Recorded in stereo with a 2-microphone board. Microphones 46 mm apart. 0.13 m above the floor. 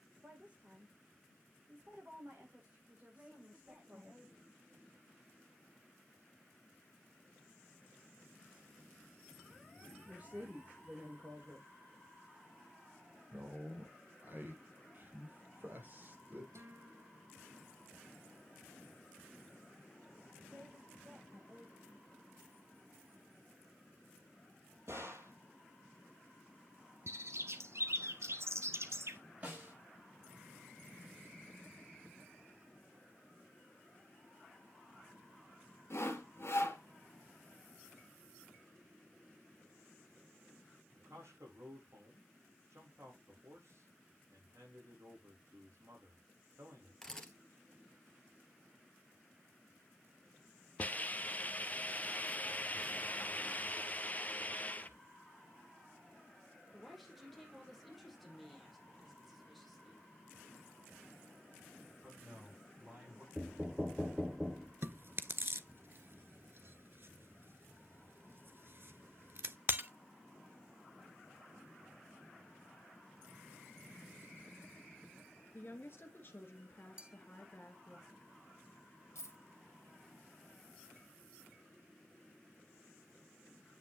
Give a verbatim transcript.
Why this time? In spite of all my efforts to preserve some respect for Odin. Mercedes, the man called her. No, I confessed it. Koshka rode home, jumped off the horse, and handed it over to his mother, telling her, "Why should you take all this interest in me?" asked the peasant suspiciously. But no, lying wouldn't. The youngest of the children passed the high back walk.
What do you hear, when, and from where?
0.2 s a woman speaking: 30° right (ahead or behind), 7.5 m
3.1 s a woman speaking: 25° right (ahead or behind), 8 m
10.1 s a woman speaking: 30° right (ahead or behind), 7.5 m
13.3 s a man speaking: 45° right (ahead or behind), 4 m
16.6 s a guitar: 65° right (ahead or behind), 2.5 m
20.5 s a woman speaking: 30° right (ahead or behind), 7 m
24.9 s a gunshot: 70° right (ahead or behind), 3.5 m
27.1 s a bird: 65° right (ahead or behind), 1.2 m
29.4 s a snare drum: 30° right (ahead or behind), 8 m
35.9 s sawing: 60° left (ahead or behind), 2.5 m
40.9 s a man speaking: 70° right (ahead or behind), 6 m
47.0 s a camera shutter: 10° left (ahead or behind), 1.6 m
50.8 s a hiss: 35° left (ahead or behind), 0.8 m
56.7 s a woman speaking: centre (ahead or behind), 5.5 m
62.0 s a man speaking: 30° right (ahead or behind), 8.5 m
63.4 s knocking: 20° right (ahead or behind), 1.8 m
64.8 s chewing: 55° right (ahead or behind), 0.6 m
69.7 s breaking glass: 45° right (ahead or behind), 0.9 m
75.5 s a woman speaking: 50° left (ahead or behind), 2 m
77.0 s a bell: 20° right (ahead or behind), 1.1 m
79.2 s a dropped coin: 70° left (ahead or behind), 1.8 m